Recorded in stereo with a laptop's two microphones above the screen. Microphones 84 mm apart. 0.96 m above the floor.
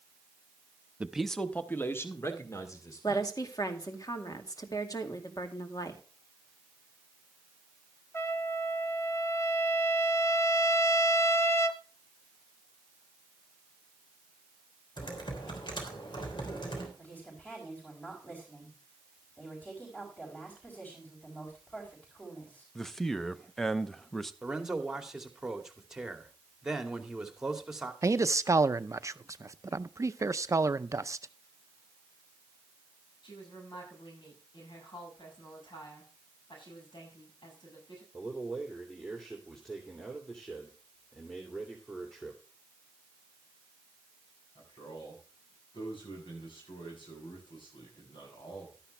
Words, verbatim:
The peaceful population recognizes this. Let us be friends and comrades to bear jointly the burden of life. But his companions were not listening. They were taking up their last positions with the most perfect coolness. The fear and... Res- Lorenzo watched his approach with terror. Then, when he was close beside... I ain't a scholar in much, Rooksmith, but I'm a pretty fair scholar in dust. She was remarkably neat in her whole personal attire, but she was dainty as to the fit. A little later, the airship was taken out of the shed and made ready for a trip. After all, those who had been destroyed so ruthlessly could not all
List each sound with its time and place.
1.0 s a man speaking: 15° right (ahead or behind), 0.8 m; by 3.3 s 45° left (ahead or behind), 3.5 m
3.0 s a woman speaking: 45° left (ahead or behind), 2.5 m
8.1 s a trumpet: 35° left (ahead or behind), 1.9 m
15.0 s typing on a keyboard: 70° left (ahead or behind), 3 m
17.0 s a woman speaking: 20° left (ahead or behind), 4 m
22.8 s a man speaking: 5° left (ahead or behind), 0.7 m
24.4 s a man speaking: 5° right (ahead or behind), 2.5 m
28.0 s a man speaking: 40° right (ahead or behind), 0.5 m
33.2 s a woman speaking: 70° left (ahead or behind), 7.5 m
38.1 s a man speaking: 10° left (ahead or behind), 3 m
44.5 s a man speaking: 85° left, 8.5 m